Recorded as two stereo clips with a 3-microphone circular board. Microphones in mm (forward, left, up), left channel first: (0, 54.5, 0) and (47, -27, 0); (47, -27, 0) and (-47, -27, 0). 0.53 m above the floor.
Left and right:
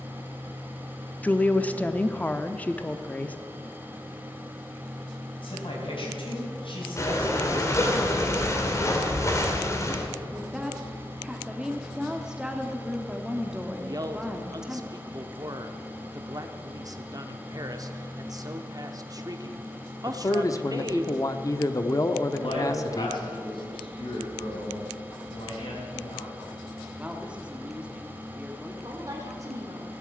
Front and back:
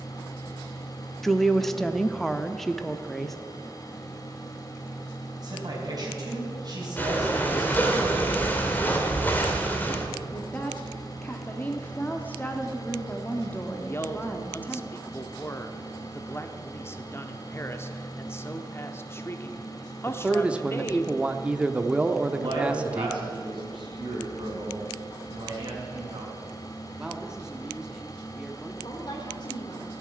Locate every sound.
1.2 s a woman speaking: 80° left, 0.6 m
5.4 s a man speaking: 135° left, 4 m
7.0 s breathing: 65° left, 1.8 m
10.3 s a woman speaking: 5° left, 1.3 m
13.8 s a man speaking: 50° right, 0.9 m
20.1 s a man speaking: 110° left, 0.8 m
22.3 s a man speaking: 145° left, 4 m
27.0 s a woman speaking: 110° right, 1.2 m
28.8 s a woman speaking: 20° right, 1.9 m